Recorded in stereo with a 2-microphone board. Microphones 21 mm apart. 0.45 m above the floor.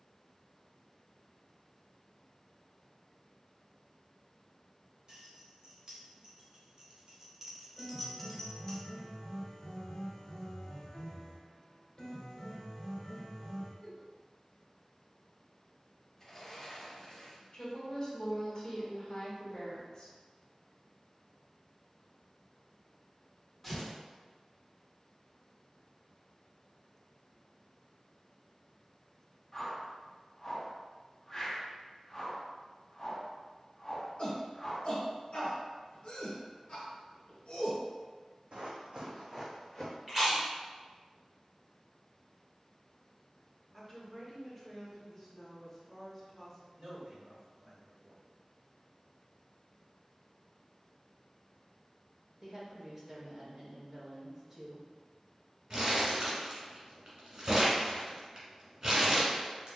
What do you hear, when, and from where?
5.1 s keys jangling: 45° right (ahead or behind), 1.7 m; by 8.8 s 20° left (ahead or behind), 1.0 m
7.8 s a piano: 25° left (ahead or behind), 1.8 m
13.8 s a giggle: 10° left (ahead or behind), 1.6 m
16.2 s a sliding door: 20° left (ahead or behind), 1.0 m
17.5 s a woman speaking: 40° left (ahead or behind), 1.4 m
23.6 s tearing paper: centre (ahead or behind), 1.3 m
29.5 s a whoosh: centre (ahead or behind), 1.9 m
34.2 s a shout: 55° left (ahead or behind), 1.7 m
38.5 s running footsteps: 65° right (ahead or behind), 1.0 m; by 39.9 s 5° right (ahead or behind), 1.5 m
40.1 s chewing: 20° right (ahead or behind), 1.2 m
43.7 s a woman speaking: 5° left (ahead or behind), 1.2 m
46.8 s a man speaking: 50° right (ahead or behind), 1.4 m
52.4 s a woman speaking: 20° right (ahead or behind), 2.0 m
55.7 s crumpling: 40° right (ahead or behind), 1.7 m